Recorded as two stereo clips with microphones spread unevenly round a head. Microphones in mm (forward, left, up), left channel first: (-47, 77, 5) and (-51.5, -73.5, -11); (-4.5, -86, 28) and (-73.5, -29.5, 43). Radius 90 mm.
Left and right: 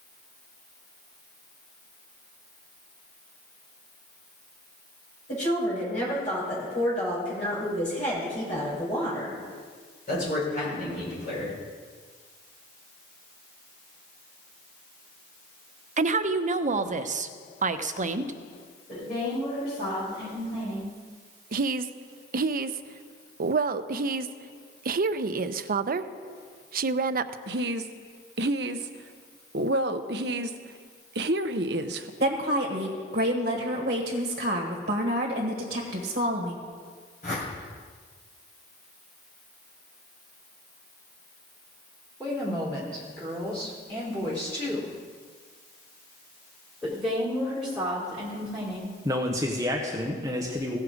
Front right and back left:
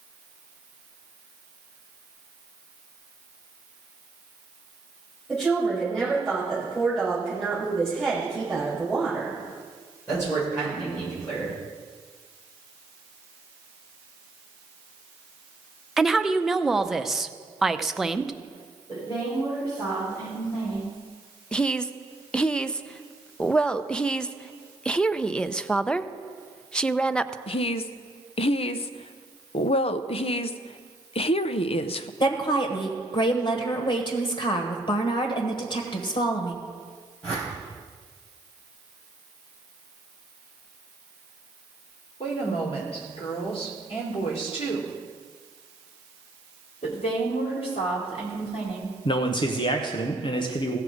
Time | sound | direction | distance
5.3 | a woman speaking | 55° left | 5.5 m
10.1 | a man speaking | 40° left | 6 m
16.0 | a woman speaking | 130° right | 0.7 m
18.9 | a woman speaking | 35° left | 6 m
21.5 | a woman speaking | 120° right | 0.5 m
27.5 | a woman speaking | 50° right | 0.5 m
32.2 | a woman speaking | 55° right | 1.4 m
37.2 | a whoosh | 45° left | 4 m
42.2 | a woman speaking | 10° left | 3 m
46.8 | a woman speaking | straight ahead | 3 m
49.0 | a man speaking | 25° right | 0.8 m